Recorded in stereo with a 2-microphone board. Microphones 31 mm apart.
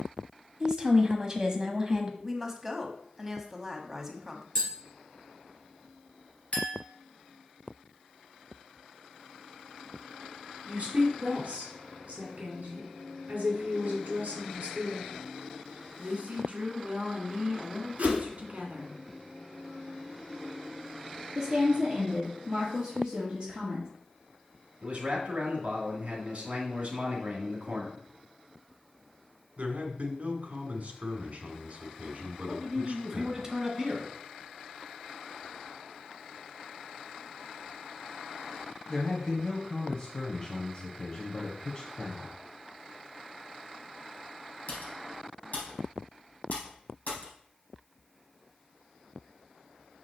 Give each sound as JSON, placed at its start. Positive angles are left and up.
{"t": 0.6, "sound": "a woman speaking", "side_deg": -25, "distance_m": 1.3}
{"t": 2.2, "sound": "a woman speaking", "side_deg": -10, "distance_m": 1.1}
{"t": 4.5, "sound": "tapping", "side_deg": 20, "distance_m": 3.5}
{"t": 6.5, "sound": "a clink", "side_deg": 45, "distance_m": 2.0}
{"t": 10.7, "sound": "a woman speaking", "side_deg": -55, "distance_m": 4.5}
{"t": 16.0, "sound": "a woman speaking", "side_deg": -45, "distance_m": 1.8}
{"t": 18.0, "sound": "a whoosh", "side_deg": -50, "distance_m": 1.9}
{"t": 21.4, "sound": "a woman speaking", "side_deg": -30, "distance_m": 4.0}
{"t": 24.8, "sound": "a man speaking", "side_deg": -35, "distance_m": 2.5}
{"t": 29.6, "sound": "a man speaking", "side_deg": -50, "distance_m": 1.8}
{"t": 32.5, "sound": "a man speaking", "side_deg": -15, "distance_m": 2.0}
{"t": 38.9, "sound": "a man speaking", "side_deg": 30, "distance_m": 1.3}
{"t": 44.7, "sound": "typing on a keyboard", "side_deg": 55, "distance_m": 4.0}